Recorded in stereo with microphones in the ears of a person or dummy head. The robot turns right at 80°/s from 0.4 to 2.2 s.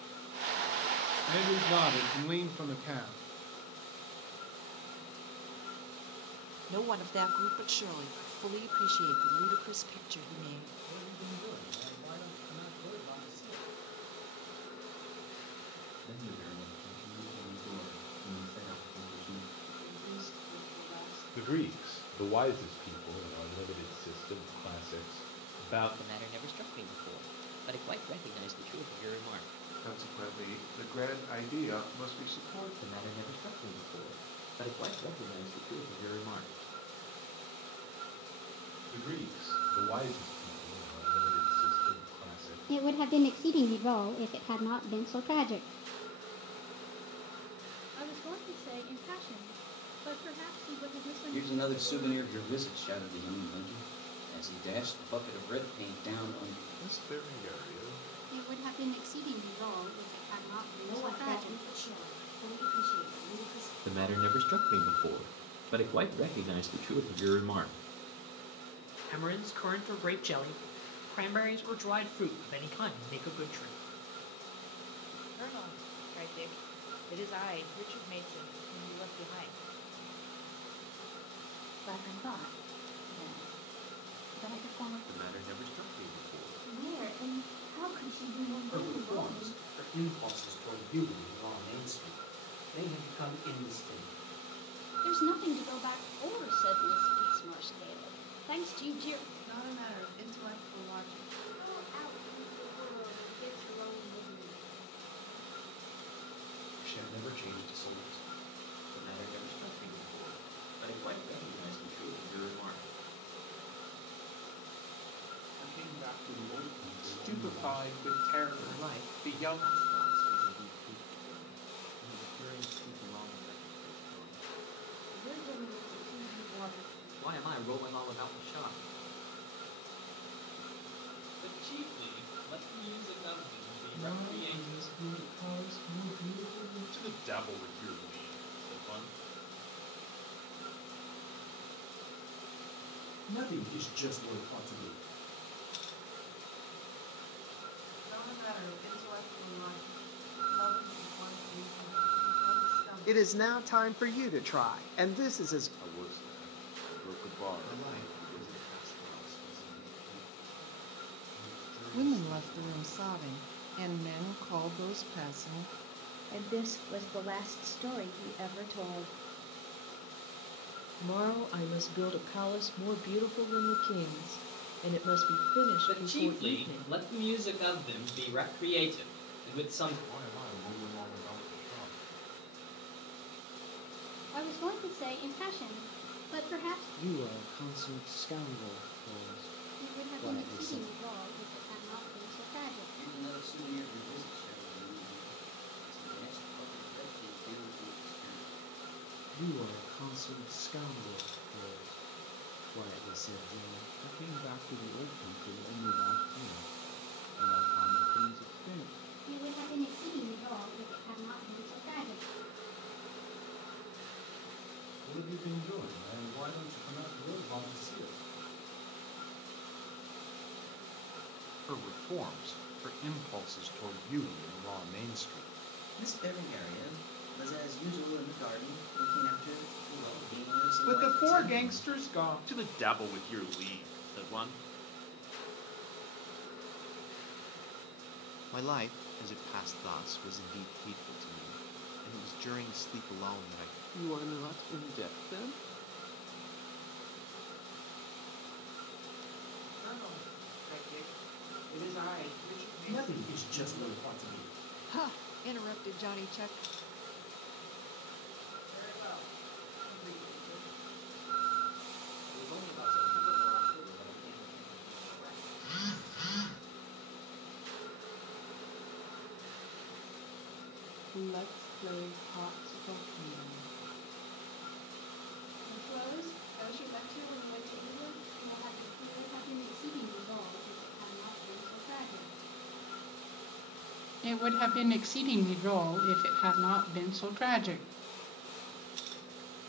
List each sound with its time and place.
1.3 s a man speaking: 85° right, 1.1 m; by 3.1 s 10° right, 1.1 m
6.7 s a woman speaking: 60° right (ahead or behind), 0.7 m
10.9 s a man speaking: 65° right (ahead or behind), 1.6 m
16.0 s a man speaking: 5° right (ahead or behind), 3 m
19.8 s a woman speaking: 45° left (ahead or behind), 4 m
21.4 s a man speaking: 50° left (ahead or behind), 0.7 m
26.0 s a man speaking: 50° right (ahead or behind), 0.7 m
29.8 s a man speaking: 20° left (ahead or behind), 2 m
32.8 s a man speaking: 30° left (ahead or behind), 1.2 m
38.9 s a man speaking: 5° right (ahead or behind), 3.5 m
42.7 s a woman speaking: 25° left (ahead or behind), 0.5 m
48.0 s a woman speaking: 10° right (ahead or behind), 0.7 m
51.3 s a man speaking: 25° left (ahead or behind), 2 m
56.8 s a man speaking: 10° left (ahead or behind), 0.8 m
58.3 s a woman speaking: 70° right (ahead or behind), 1.3 m
60.9 s a woman speaking: 55° left (ahead or behind), 3 m
63.9 s a man speaking: 75° right (ahead or behind), 1.0 m
69.1 s a man speaking: 60° left (ahead or behind), 1.3 m
75.4 s a woman speaking: 45° left (ahead or behind), 0.9 m
81.9 s a woman speaking: 15° left (ahead or behind), 2 m
85.1 s a man speaking: 65° right (ahead or behind), 1.2 m
86.7 s a woman speaking: 20° right (ahead or behind), 2.5 m
88.7 s a man speaking: 65° left (ahead or behind), 4.5 m
95.0 s a woman speaking: 35° left (ahead or behind), 1.1 m
99.3 s a woman speaking: 65° right (ahead or behind), 1.8 m
101.6 s a woman speaking: 75° left (ahead or behind), 2 m
106.8 s a man speaking: 65° left (ahead or behind), 5.5 m
108.9 s a man speaking: 70° left (ahead or behind), 6 m
115.6 s a man speaking: 40° right (ahead or behind), 2 m
117.0 s a woman speaking: 20° left (ahead or behind), 2 m
118.7 s a man speaking: 25° right (ahead or behind), 1.1 m
125.1 s a woman speaking: 15° right (ahead or behind), 2.0 m
127.2 s a man speaking: 65° left (ahead or behind), 1.4 m
131.4 s a man speaking: 25° left (ahead or behind), 3.5 m
133.9 s a woman speaking: 75° left (ahead or behind), 6.5 m
136.9 s a man speaking: 10° left (ahead or behind), 2 m
143.3 s a man speaking: 85° left, 2.5 m
147.9 s a woman speaking: 70° left (ahead or behind), 5.5 m
153.1 s a woman speaking: 70° left (ahead or behind), 0.6 m
155.8 s a man speaking: 15° left (ahead or behind), 0.9 m
157.6 s a man speaking: 90° left, 4.5 m
161.9 s a woman speaking: 55° right (ahead or behind), 0.6 m
166.3 s a woman speaking: 15° right (ahead or behind), 1.1 m
171.0 s a woman speaking: 65° left (ahead or behind), 1.0 m
175.9 s a man speaking: 45° left (ahead or behind), 3 m
180.1 s a man speaking: 15° left (ahead or behind), 3.5 m
184.3 s a woman speaking: 10° left (ahead or behind), 2 m
187.0 s a man speaking: 35° left (ahead or behind), 1.0 m
189.8 s a woman speaking: 25° right (ahead or behind), 1.0 m
193.0 s a man speaking: 45° left (ahead or behind), 3.5 m
199.3 s a man speaking: 70° left (ahead or behind), 1.0 m
204.0 s a man speaking: 60° left (ahead or behind), 0.7 m
209.3 s a woman speaking: 45° left (ahead or behind), 2.5 m
215.1 s a man speaking: 65° left (ahead or behind), 5 m
221.7 s a man speaking: centre (ahead or behind), 0.9 m
226.0 s a man speaking: 70° left (ahead or behind), 2.5 m
230.9 s a woman speaking: 50° left (ahead or behind), 1.2 m
232.5 s a man speaking: 10° left (ahead or behind), 0.9 m
238.5 s a man speaking: 55° left (ahead or behind), 0.6 m
243.9 s a woman speaking: 20° left (ahead or behind), 0.6 m
249.8 s a woman speaking: 75° left (ahead or behind), 6 m
252.9 s a man speaking: 75° left (ahead or behind), 2 m
254.9 s a woman speaking: 60° left (ahead or behind), 0.5 m
258.7 s a woman speaking: 70° left (ahead or behind), 5.5 m
262.3 s a man speaking: 85° left, 5.5 m
265.5 s a phone buzzing: 20° left (ahead or behind), 1.7 m
271.1 s a woman speaking: 55° left (ahead or behind), 1.1 m
275.6 s a woman speaking: 60° left (ahead or behind), 4 m
279.0 s a woman speaking: 75° left (ahead or behind), 3 m
284.2 s a woman speaking: centre (ahead or behind), 1.5 m